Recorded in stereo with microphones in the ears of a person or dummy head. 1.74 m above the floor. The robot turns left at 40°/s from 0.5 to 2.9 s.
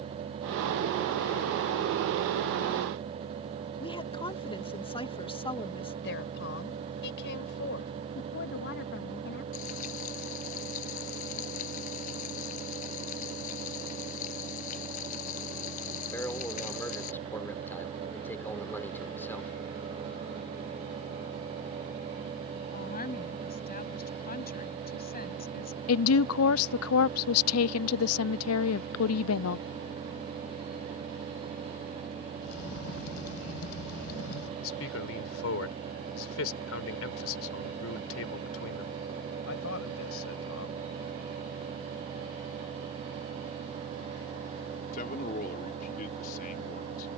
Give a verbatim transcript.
We had confidence in Cypher's sullenness thereupon. He came forth. He poured the water from me, you know? Beryl will now murder this poor reptile and take all the money to himself. In due course, the corpse was taken to the cemetery of Poribeno. The speaker leaned forward, his fist pounding emphasis on the rude table between them. I thought of this, said Tom. Devon Roller repeated the same words.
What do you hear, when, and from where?
3.8 s a woman speaking: 20° left (ahead or behind)
6.0 s a woman speaking: 65° left (ahead or behind)
8.2 s a woman speaking: 60° left (ahead or behind)
9.5 s frying: 45° left (ahead or behind)
16.1 s a man speaking: 15° left (ahead or behind)
22.7 s a woman speaking: 45° left (ahead or behind)
25.9 s a woman speaking: 80° left
32.4 s a crack: 80° left
34.6 s a man speaking: 75° left (ahead or behind)
39.5 s a man speaking: 70° left (ahead or behind)
44.9 s a man speaking: 50° left (ahead or behind)